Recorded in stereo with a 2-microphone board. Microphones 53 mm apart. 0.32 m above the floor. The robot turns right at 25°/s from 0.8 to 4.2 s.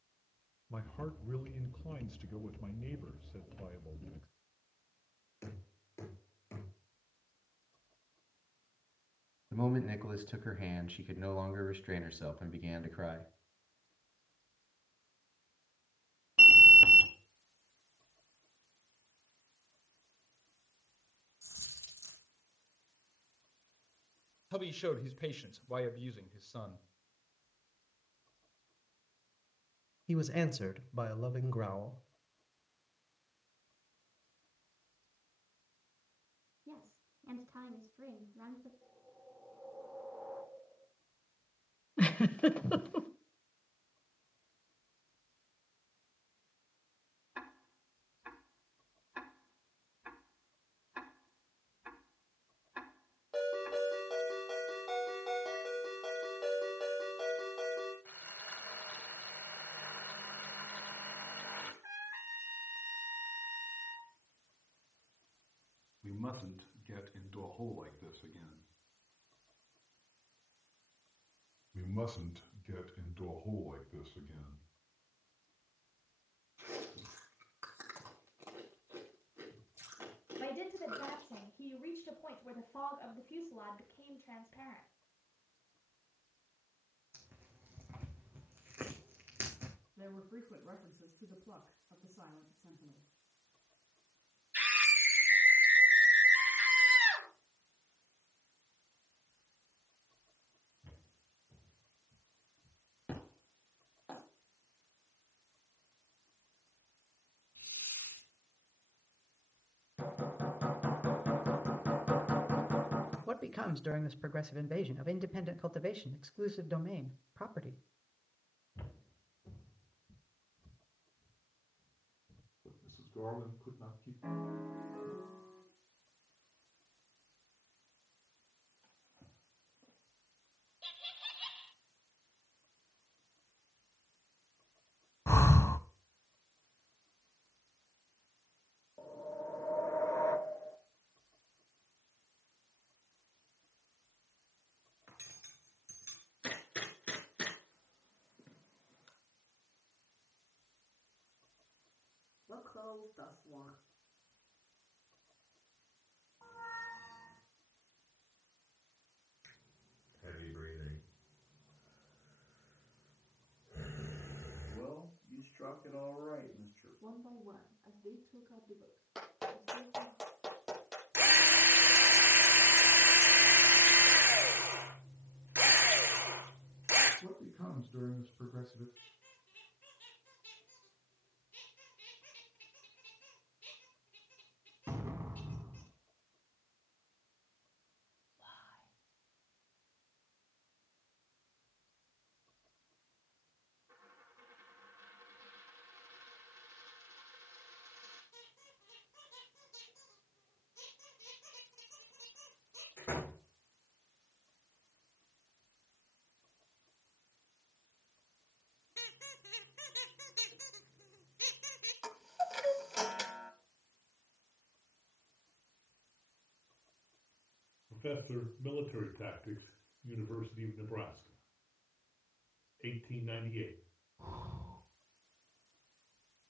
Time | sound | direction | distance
0.7 | a man speaking | 20° left (ahead or behind) | 0.9 m
5.4 | knocking | 70° left (ahead or behind) | 6.5 m
9.5 | a man speaking | 30° right (ahead or behind) | 1.7 m
16.4 | an alarm | 30° right (ahead or behind) | 1.4 m
21.4 | a dropped coin | 80° right | 4 m
24.5 | a man speaking | 5° left (ahead or behind) | 0.9 m
30.1 | a man speaking | centre (ahead or behind) | 0.9 m
36.7 | a woman speaking | 70° right (ahead or behind) | 3 m
38.8 | a whoosh | 15° right (ahead or behind) | 3.5 m
42.0 | a giggle | 25° left (ahead or behind) | 0.7 m
47.4 | ticking | 30° right (ahead or behind) | 1.5 m
53.3 | a ringtone | 5° left (ahead or behind) | 6 m
58.0 | sawing | 35° left (ahead or behind) | 1.9 m
61.8 | a trumpet | 80° right | 1.9 m
66.0 | a man speaking | 35° right (ahead or behind) | 2.5 m
71.7 | a man speaking | 10° right (ahead or behind) | 6.5 m
76.6 | chewing | 60° right (ahead or behind) | 4 m
80.4 | a woman speaking | 60° left (ahead or behind) | 5 m
87.1 | tearing paper | 45° right (ahead or behind) | 2.5 m
90.0 | a woman speaking | 65° right (ahead or behind) | 2.5 m
94.5 | a scream | 30° right (ahead or behind) | 3 m
100.8 | footsteps | 50° right (ahead or behind) | 4.5 m
103.1 | an explosion | 30° left (ahead or behind) | 7.5 m
107.5 | a hiss | 40° left (ahead or behind) | 4 m
110.0 | hammering | 30° right (ahead or behind) | 2.5 m
113.3 | a man speaking | 15° right (ahead or behind) | 1.0 m
118.8 | footsteps | 70° left (ahead or behind) | 3 m
122.7 | a man speaking | 60° left (ahead or behind) | 7 m
124.2 | a piano | 35° right (ahead or behind) | 2.5 m
128.8 | a drawer | 35° right (ahead or behind) | 7 m
130.8 | laughter | 20° right (ahead or behind) | 1.0 m
135.3 | breathing | 70° left (ahead or behind) | 0.6 m
139.0 | a whoosh | 80° left | 0.7 m
145.1 | cutlery clinking | 60° right (ahead or behind) | 3 m
146.4 | a gunshot | 25° left (ahead or behind) | 3 m
152.5 | a woman speaking | 75° left (ahead or behind) | 5 m
156.4 | a squeak | 70° left (ahead or behind) | 2.0 m
159.4 | breathing | 80° left | 7 m
164.7 | a man speaking | 70° left (ahead or behind) | 5.5 m
167.0 | a woman speaking | 70° right (ahead or behind) | 3.5 m
169.2 | a clap | 10° left (ahead or behind) | 6.5 m
171.1 | a drill | 60° right (ahead or behind) | 5.5 m
177.2 | a man speaking | 10° right (ahead or behind) | 4.5 m
178.9 | a squeak | 40° left (ahead or behind) | 4.5 m
184.9 | an explosion | 70° right (ahead or behind) | 1.0 m
188.4 | whispering | 55° left (ahead or behind) | 1.7 m
193.9 | a dropped coin | 90° right | 4 m
198.3 | a squeak | 70° left (ahead or behind) | 5 m
203.0 | a door slam | 50° left (ahead or behind) | 9.5 m
209.0 | a squeak | 60° left (ahead or behind) | 0.7 m
212.0 | a chime | 10° right (ahead or behind) | 1.0 m
217.9 | a man speaking | 40° left (ahead or behind) | 6 m
224.2 | breathing | 80° right | 2 m